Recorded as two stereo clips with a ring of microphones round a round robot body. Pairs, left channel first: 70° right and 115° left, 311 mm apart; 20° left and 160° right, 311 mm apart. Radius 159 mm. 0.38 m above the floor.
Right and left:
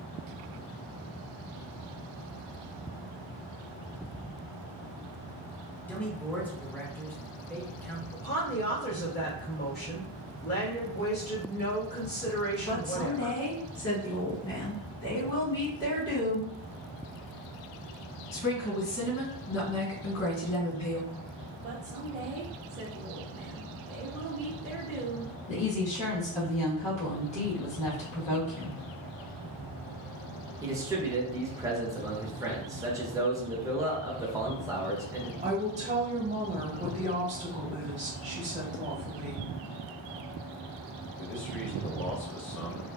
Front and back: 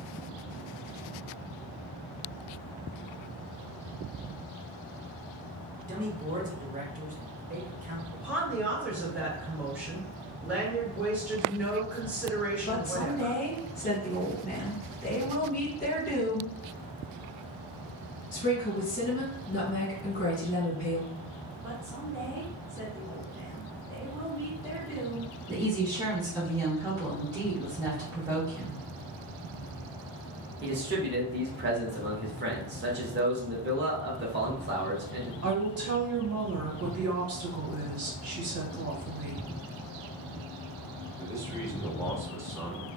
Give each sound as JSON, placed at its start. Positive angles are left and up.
{"t": 5.9, "sound": "a man speaking", "azimuth_deg": -145, "distance_m": 0.8}
{"t": 8.1, "sound": "a woman speaking", "azimuth_deg": -75, "distance_m": 1.5}
{"t": 12.7, "sound": "a woman speaking", "azimuth_deg": -5, "distance_m": 1.5}
{"t": 18.3, "sound": "a woman speaking", "azimuth_deg": -35, "distance_m": 1.8}
{"t": 21.6, "sound": "a woman speaking", "azimuth_deg": 135, "distance_m": 0.9}
{"t": 25.5, "sound": "a woman speaking", "azimuth_deg": -95, "distance_m": 0.9}
{"t": 30.6, "sound": "a man speaking", "azimuth_deg": -175, "distance_m": 0.9}
{"t": 35.4, "sound": "a woman speaking", "azimuth_deg": 175, "distance_m": 1.3}
{"t": 41.2, "sound": "a man speaking", "azimuth_deg": -80, "distance_m": 1.0}